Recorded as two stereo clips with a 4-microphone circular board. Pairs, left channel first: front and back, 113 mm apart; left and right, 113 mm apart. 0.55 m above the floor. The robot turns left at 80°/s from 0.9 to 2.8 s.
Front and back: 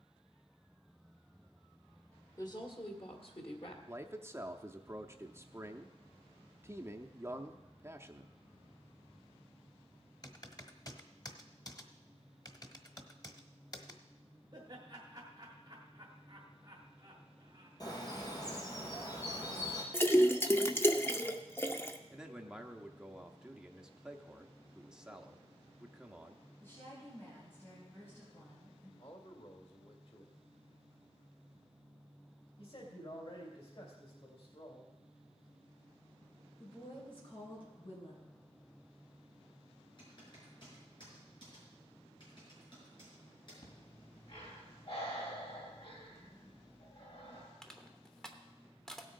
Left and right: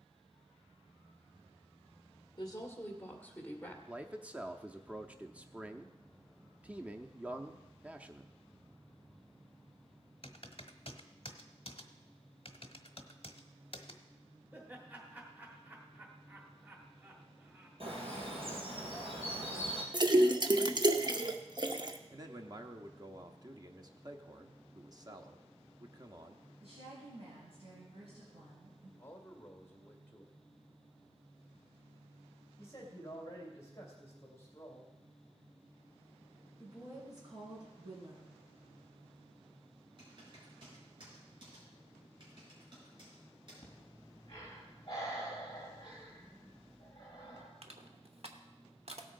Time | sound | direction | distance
2.4 | a woman speaking | 55° left | 1.8 m
3.9 | a man speaking | 155° right | 0.6 m
10.2 | typing on a keyboard | 55° left | 0.9 m
14.5 | laughter | 155° right | 1.3 m
17.8 | a bird | 55° right | 2.5 m
19.9 | a splash | 60° right | 0.7 m
22.1 | a man speaking | 100° right | 0.9 m
26.6 | a woman speaking | 70° right | 4 m
29.0 | a man speaking | 20° left | 1.9 m
32.6 | a man speaking | 25° left | 3 m
36.6 | a woman speaking | 35° right | 5 m
40.0 | typing on a keyboard | 45° right | 5.5 m
43.6 | breathing | 35° left | 3 m
47.6 | crushing | 85° right | 0.9 m